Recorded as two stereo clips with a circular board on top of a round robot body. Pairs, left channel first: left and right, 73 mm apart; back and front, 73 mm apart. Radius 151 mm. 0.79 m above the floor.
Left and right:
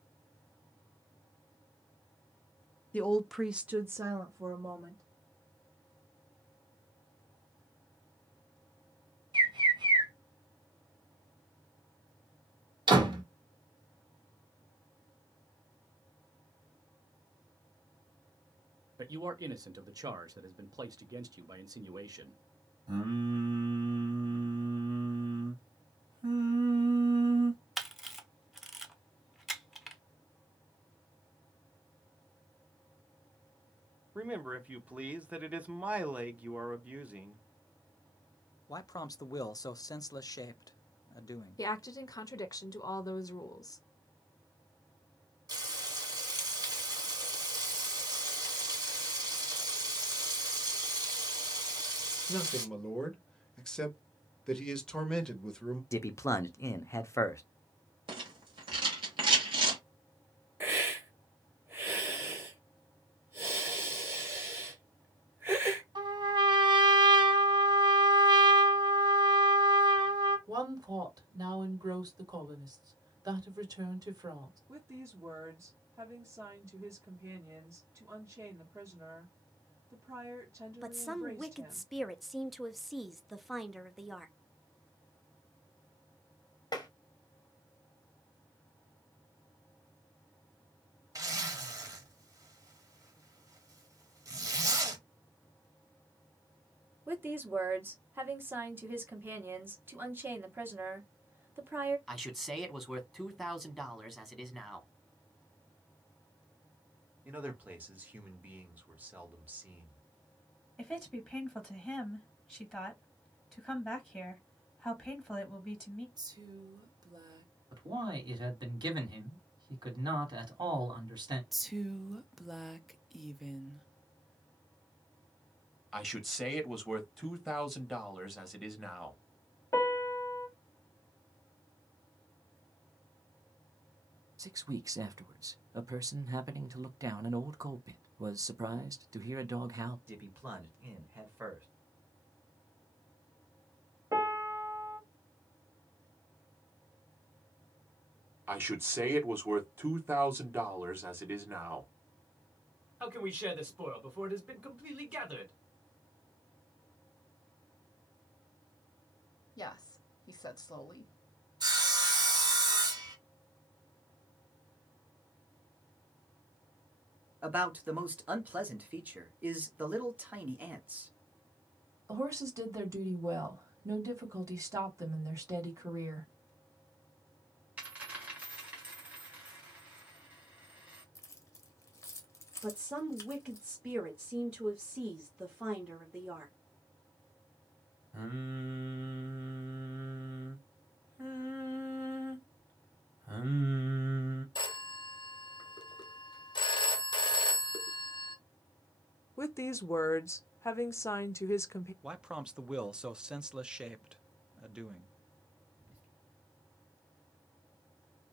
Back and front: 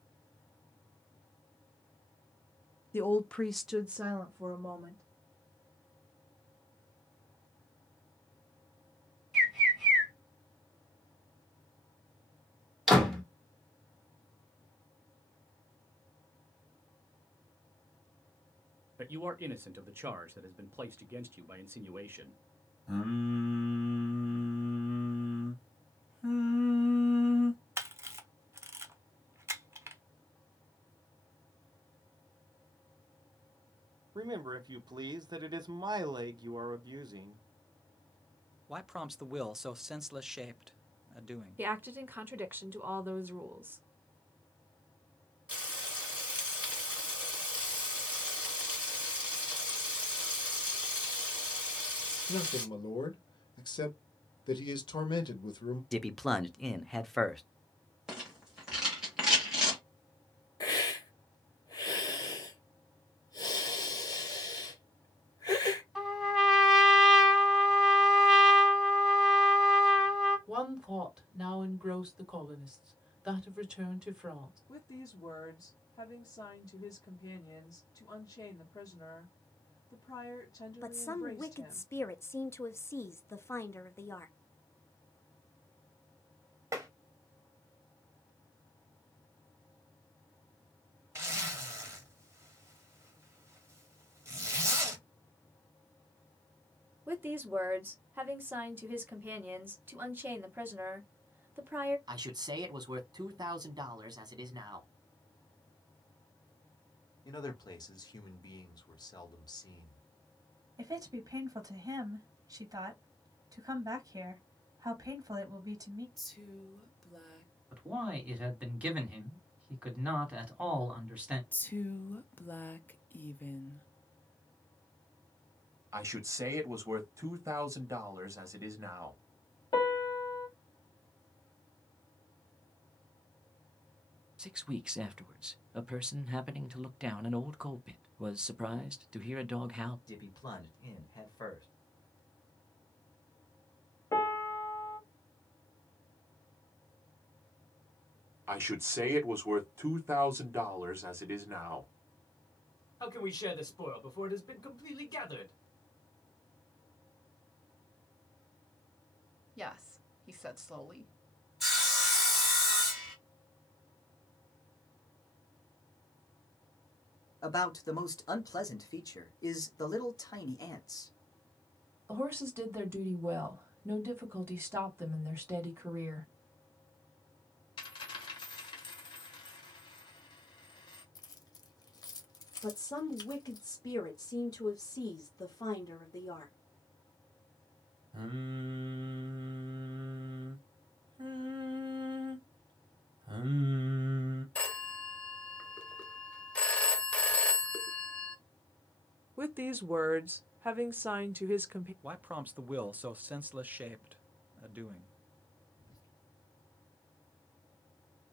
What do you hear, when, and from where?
2.9 s a woman speaking: 145° left, 0.6 m; by 5.0 s 55° right, 1.1 m
9.3 s a bird: 90° right, 1.7 m
12.9 s a door slam: 90° right, 1.3 m
19.0 s a man speaking: 60° right, 0.7 m
22.9 s singing: 85° right, 1.8 m
27.8 s a camera shutter: 5° right, 0.9 m
34.1 s a man speaking: 20° right, 0.7 m
38.7 s a man speaking: 80° left, 0.5 m
41.6 s a woman speaking: 60° left, 0.6 m
45.5 s frying: 70° right, 1.7 m
52.3 s a man speaking: 170° left, 0.8 m
55.9 s a man speaking: 95° left, 0.7 m
58.1 s a rattle: 85° right, 1.0 m
60.6 s a hiss: 150° right, 1.3 m
66.0 s a trumpet: 85° right, 1.8 m
70.5 s a woman speaking: 80° right, 1.6 m
74.7 s a woman speaking: 145° right, 1.0 m
80.8 s a woman speaking: straight behind, 0.7 m
86.7 s tapping: 55° left, 0.6 m
91.2 s a zipper: 55° right, 1.3 m
97.1 s a woman speaking: 45° right, 1.2 m
102.1 s a man speaking: 5° right, 1.2 m
107.2 s a man speaking: 160° right, 1.1 m
110.8 s a woman speaking: straight ahead, 1.1 m
116.2 s a woman speaking: 90° right, 1.5 m
117.7 s a man speaking: 75° right, 1.5 m
121.5 s a woman speaking: 175° right, 0.7 m
125.9 s a man speaking: straight ahead, 1.2 m
129.7 s a piano: 145° left, 0.7 m
134.4 s a man speaking: 75° right, 0.7 m
140.1 s a man speaking: 150° right, 1.4 m
144.1 s a piano: 135° right, 0.9 m
148.5 s a man speaking: 45° right, 1.2 m
153.0 s a man speaking: 165° right, 1.4 m
159.6 s a woman speaking: 85° left, 0.8 m
161.6 s sawing: 90° right, 1.5 m
167.4 s a man speaking: 155° right, 1.0 m
172.1 s a woman speaking: 50° right, 1.5 m
177.8 s a dropped coin: 160° right, 0.5 m
181.2 s keys jangling: 145° left, 0.7 m
182.6 s a woman speaking: 165° right, 1.1 m
188.1 s singing: 25° right, 1.2 m
194.6 s a phone ringing: 105° left, 0.8 m
199.4 s a woman speaking: 55° left, 0.6 m
202.0 s a man speaking: 30° right, 0.6 m
205.8 s whispering: 155° right, 1.6 m